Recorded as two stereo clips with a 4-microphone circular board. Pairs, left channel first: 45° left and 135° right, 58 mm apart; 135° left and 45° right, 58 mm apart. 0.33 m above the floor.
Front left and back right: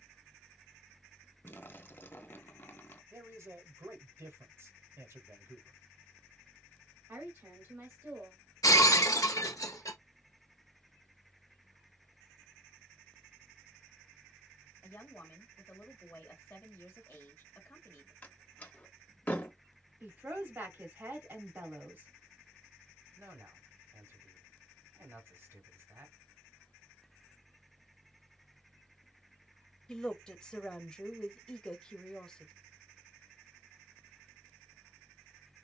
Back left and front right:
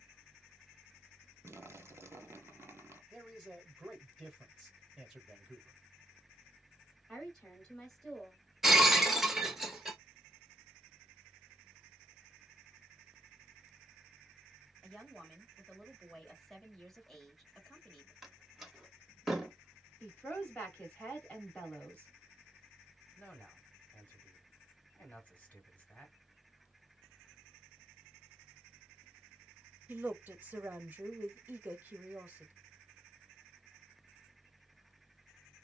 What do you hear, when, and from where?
1.4 s a splash: straight ahead, 1.0 m
3.1 s a man speaking: 135° right, 1.3 m
7.1 s a woman speaking: 150° right, 1.3 m
8.6 s breaking glass: 40° left, 0.9 m
14.8 s a woman speaking: 55° left, 1.2 m
18.2 s a door slam: 35° left, 0.9 m
20.0 s a woman speaking: 170° right, 1.8 m
23.2 s a man speaking: 165° right, 2.5 m
29.9 s a woman speaking: 20° right, 1.0 m